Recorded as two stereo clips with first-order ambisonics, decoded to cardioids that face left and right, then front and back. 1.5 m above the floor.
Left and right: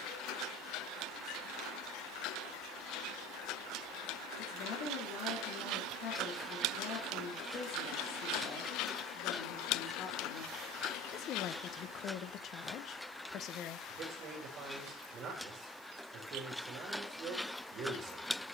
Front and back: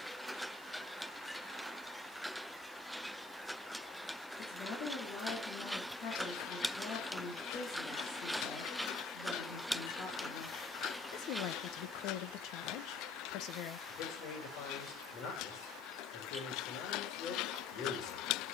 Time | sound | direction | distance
4.4 | a woman speaking | 50° left | 3 m
11.1 | a woman speaking | 35° left | 1.0 m
13.9 | a man speaking | 40° right | 4 m